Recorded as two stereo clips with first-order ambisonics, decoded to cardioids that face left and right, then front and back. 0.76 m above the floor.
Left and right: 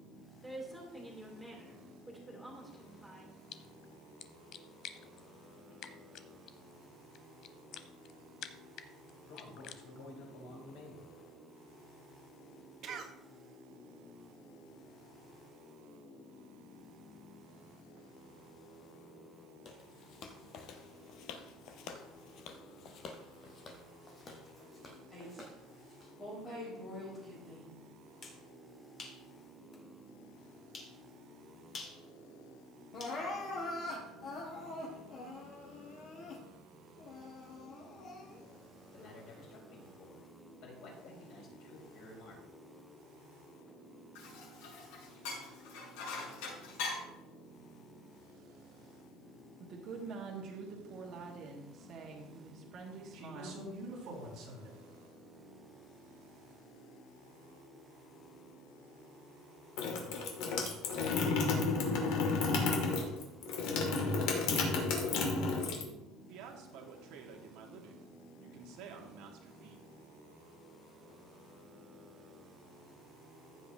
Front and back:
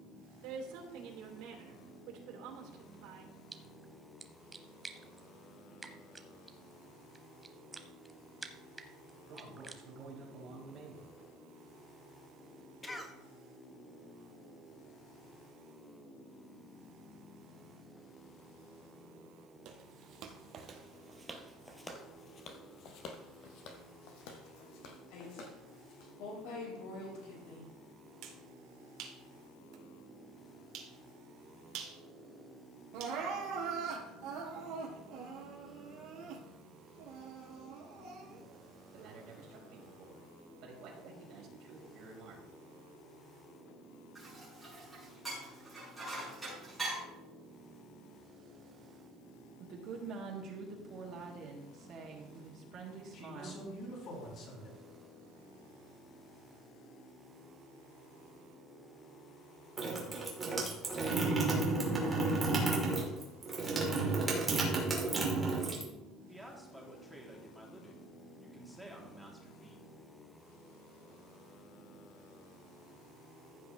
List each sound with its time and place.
0.4 s a woman speaking: straight behind, 2.5 m
3.5 s a splash: 105° left, 0.7 m
9.3 s a man speaking: 125° left, 3.5 m
12.8 s a cough: 65° right, 1.1 m
19.6 s footsteps: 145° left, 1.9 m; by 26.1 s 15° left, 3.5 m
25.1 s a woman speaking: 15° left, 3.5 m
28.2 s a finger snap: 150° left, 2 m
32.9 s crying: 140° left, 3.5 m
38.9 s a man speaking: 135° left, 4.5 m
44.1 s dishes clattering: 95° left, 5.5 m
49.6 s a woman speaking: 135° right, 1.6 m
53.1 s a man speaking: 45° right, 6.5 m
59.8 s dripping: 105° left, 2.5 m
66.3 s a man speaking: 90° right, 1.8 m